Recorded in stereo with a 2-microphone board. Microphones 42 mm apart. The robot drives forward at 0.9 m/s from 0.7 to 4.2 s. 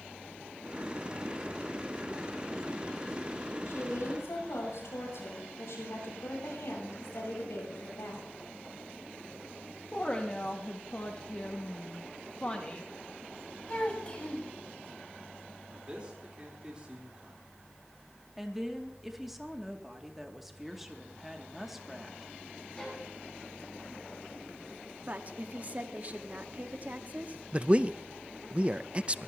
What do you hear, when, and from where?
3.7 s a woman speaking: 85° left, 9.5 m
9.9 s a woman speaking: 30° left (ahead or behind), 1.6 m
13.7 s a child speaking: 25° left (ahead or behind), 5 m
15.7 s a man speaking: 25° right (ahead or behind), 3.5 m
18.4 s a woman speaking: 5° right (ahead or behind), 2 m
22.8 s a violin: 15° left (ahead or behind), 8 m
25.1 s a woman speaking: 40° right (ahead or behind), 1.5 m
27.5 s a man speaking: 25° right (ahead or behind), 0.5 m